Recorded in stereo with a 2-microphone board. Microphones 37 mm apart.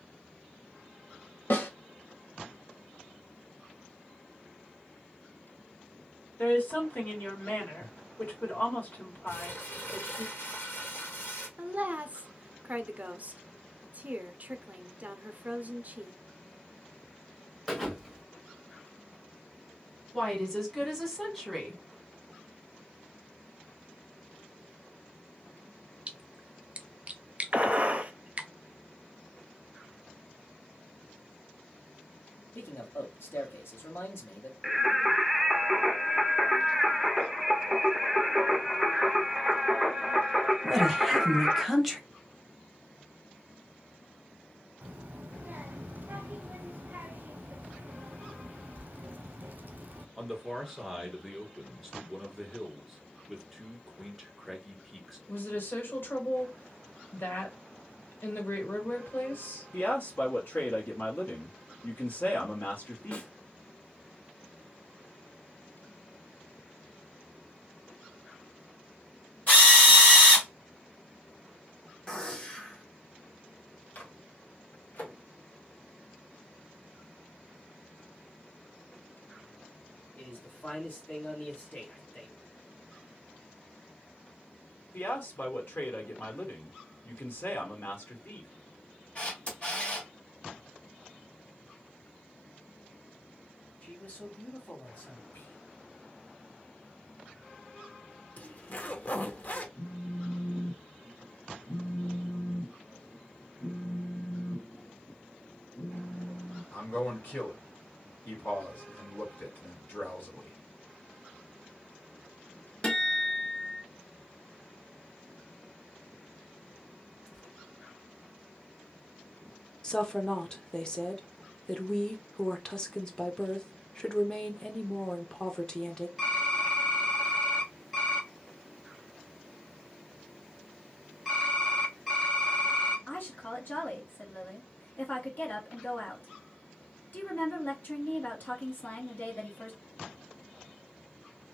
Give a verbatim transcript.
There is something in your manner which would almost imply that you... Alas! cried the ghost, a tear trickling down her frozen cheek. Why, it is as good as a century. Speaking of oak staircases reminds me that... What a heavenly country. On the far side of the open stood one of the hills, with two quaint, craggy peaks. Was it a social trouble, that, in the great roadway place? He asked by what trade I get my living. You can say I'm a master thief. It is the finest thing on the estate, I think. He asked by what trade I get my living. You can say I'm a master thief. She was so beautiful on Sunday. I'm going to kill her. He paused and looked at them drowsily. Suffer not, they said, that we, who are Tuscans by birth, should remain any more in poverty and it. I should call it jolly, said Lily, if I could get up and go out. Do you remember lecturing me about talking slang the day that he first...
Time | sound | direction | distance
1.5 | a snare drum | 65° left (ahead or behind) | 1.0 m
6.4 | a woman speaking | 50° left (ahead or behind) | 1.9 m
9.3 | crumpling | 70° left (ahead or behind) | 1.0 m
11.6 | a woman speaking | 40° right (ahead or behind) | 0.5 m
17.7 | a thud | 5° left (ahead or behind) | 1.3 m
20.1 | a woman speaking | 10° left (ahead or behind) | 1.8 m
26.1 | a splash | 30° right (ahead or behind) | 0.5 m
27.5 | a gunshot | 35° right (ahead or behind) | 0.5 m
32.5 | a man speaking | 80° left | 1.0 m
34.6 | singing | 5° left (ahead or behind) | 0.6 m
40.6 | a woman speaking | 5° left (ahead or behind) | 1.1 m
44.8 | a child speaking | 50° right (ahead or behind) | 0.6 m
50.2 | a man speaking | 5° left (ahead or behind) | 1.8 m
55.3 | a woman speaking | 60° left (ahead or behind) | 1.3 m
59.7 | a man speaking | 65° left (ahead or behind) | 1.1 m
63.1 | a snare drum | 35° left (ahead or behind) | 0.8 m
69.5 | a drill | 45° left (ahead or behind) | 2 m
72.1 | a gunshot | 25° left (ahead or behind) | 1.0 m
74.0 | a microwave | 55° left (ahead or behind) | 1.1 m
80.2 | a man speaking | 50° left (ahead or behind) | 1.7 m
84.9 | a man speaking | 65° left (ahead or behind) | 1.2 m
89.2 | a camera shutter | 35° left (ahead or behind) | 1.7 m
93.8 | a man speaking | 40° left (ahead or behind) | 1.6 m
95.3 | whispering | 70° left (ahead or behind) | 1.1 m
98.4 | a zipper | 45° left (ahead or behind) | 0.7 m
99.8 | a phone buzzing | 40° left (ahead or behind) | 1.9 m
106.7 | a man speaking | 55° left (ahead or behind) | 2 m
112.8 | a guitar | 30° left (ahead or behind) | 1.5 m
117.3 | tearing paper | 5° left (ahead or behind) | 1.4 m
119.8 | a woman speaking | 20° left (ahead or behind) | 0.8 m
126.2 | typing on a keyboard | centre (ahead or behind) | 1.8 m
133.1 | a woman speaking | 55° left (ahead or behind) | 1.3 m